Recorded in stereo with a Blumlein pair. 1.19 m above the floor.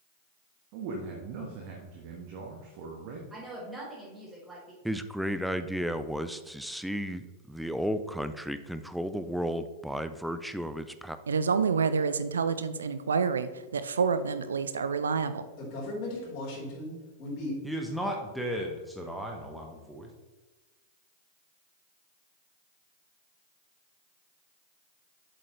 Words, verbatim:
I wouldn't have nothing happen to him, George, for a record. I know of nothing in music like the His great idea was to see the old country control the world by virtue of its power. It is only where there is intelligence and inquiry that four of them at least are reliable. The government at Washington would be. He is not dead, said I in a loud voice.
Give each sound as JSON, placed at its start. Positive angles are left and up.
{"t": 0.7, "sound": "a man speaking", "azimuth_deg": -45, "distance_m": 1.4}
{"t": 3.3, "sound": "a woman speaking", "azimuth_deg": -15, "distance_m": 4.0}
{"t": 4.8, "sound": "a man speaking", "azimuth_deg": 0, "distance_m": 0.5}
{"t": 11.3, "sound": "a woman speaking", "azimuth_deg": -70, "distance_m": 0.6}
{"t": 15.6, "sound": "a man speaking", "azimuth_deg": 40, "distance_m": 4.0}
{"t": 17.6, "sound": "a man speaking", "azimuth_deg": 0, "distance_m": 1.1}